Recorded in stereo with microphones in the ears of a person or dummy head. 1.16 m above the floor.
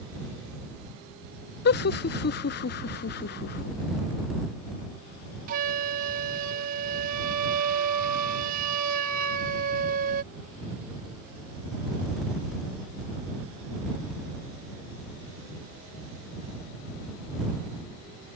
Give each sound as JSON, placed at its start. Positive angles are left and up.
{"t": 1.6, "sound": "laughter", "side_deg": 55}
{"t": 5.5, "sound": "a flute", "side_deg": -50}